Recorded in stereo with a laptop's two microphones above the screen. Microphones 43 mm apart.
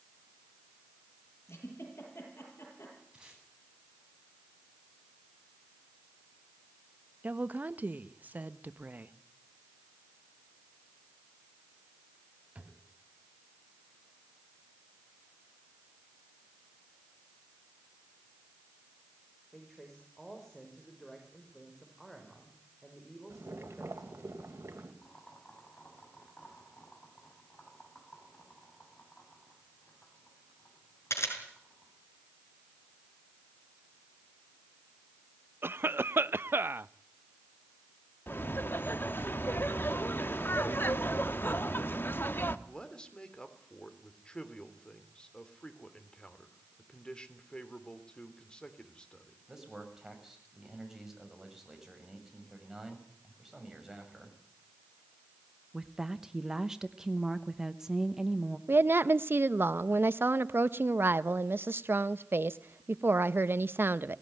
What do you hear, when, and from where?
1.5 s a giggle: 65° left (ahead or behind), 9.5 m
3.1 s tape being pulled: 15° right (ahead or behind), 9 m
7.2 s a woman speaking: 35° right (ahead or behind), 1.1 m
12.6 s a drawer: 30° right (ahead or behind), 3 m
19.5 s a man speaking: 5° left (ahead or behind), 4.5 m
23.3 s boiling: 65° right (ahead or behind), 2.5 m
25.0 s boiling: 30° left (ahead or behind), 7.5 m
31.1 s a camera shutter: 80° left, 5 m
35.6 s a cough: 55° right (ahead or behind), 0.6 m
38.3 s laughter: 55° left (ahead or behind), 1.5 m
42.7 s a man speaking: 20° left (ahead or behind), 3 m
49.5 s a man speaking: 5° right (ahead or behind), 7 m
55.7 s a woman speaking: 15° right (ahead or behind), 0.8 m
58.7 s a woman speaking: 55° right (ahead or behind), 0.5 m